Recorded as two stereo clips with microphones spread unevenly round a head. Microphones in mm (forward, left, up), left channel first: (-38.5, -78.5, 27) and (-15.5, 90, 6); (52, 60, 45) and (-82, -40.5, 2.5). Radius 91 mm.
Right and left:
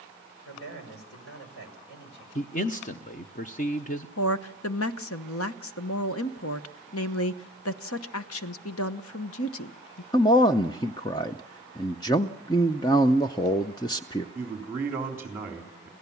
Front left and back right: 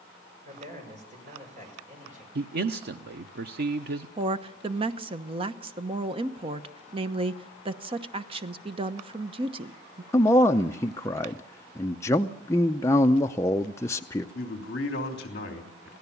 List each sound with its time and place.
0.5 s a man speaking: 90° right, 6 m
2.4 s a man speaking: 145° right, 0.9 m
4.2 s a woman speaking: 80° right, 1.0 m
10.1 s a man speaking: 30° right, 0.5 m
14.3 s a man speaking: straight ahead, 3.5 m